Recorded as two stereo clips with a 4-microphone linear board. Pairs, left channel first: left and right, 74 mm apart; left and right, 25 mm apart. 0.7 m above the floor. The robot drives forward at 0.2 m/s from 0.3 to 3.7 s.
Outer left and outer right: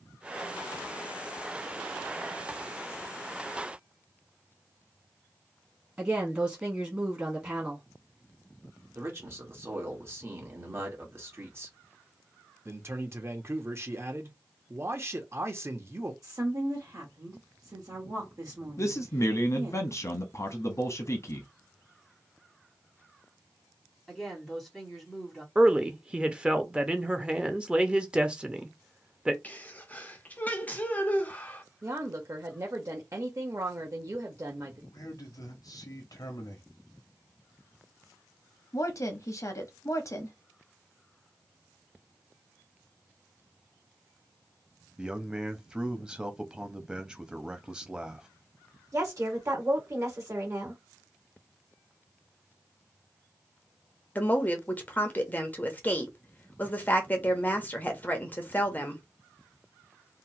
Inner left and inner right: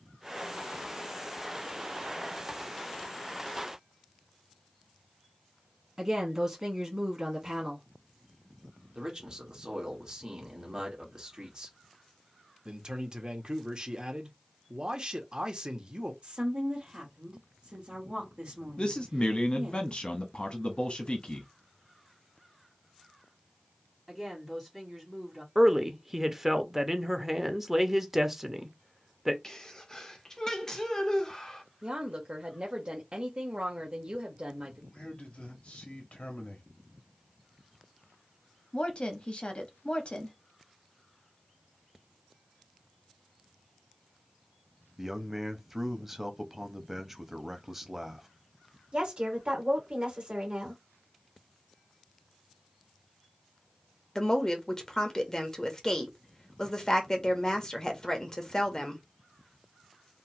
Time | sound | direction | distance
6.0 | a woman speaking | 20° right (ahead or behind) | 1.1 m
8.9 | a man speaking | 35° right (ahead or behind) | 1.2 m
12.7 | a man speaking | 35° right (ahead or behind) | 0.8 m
16.2 | a woman speaking | 45° right (ahead or behind) | 1.2 m
18.8 | a man speaking | 45° left (ahead or behind) | 0.6 m
24.1 | a woman speaking | 5° left (ahead or behind) | 1.8 m
25.6 | a man speaking | 15° right (ahead or behind) | 0.5 m
29.4 | a sneeze | 25° left (ahead or behind) | 0.8 m
31.8 | a woman speaking | 40° right (ahead or behind) | 0.6 m
34.9 | a man speaking | 55° left (ahead or behind) | 1.0 m
38.7 | a woman speaking | 50° left (ahead or behind) | 0.7 m
45.0 | a man speaking | 10° right (ahead or behind) | 0.5 m
48.9 | a woman speaking | 50° right (ahead or behind) | 1.9 m
54.1 | a woman speaking | 25° left (ahead or behind) | 0.8 m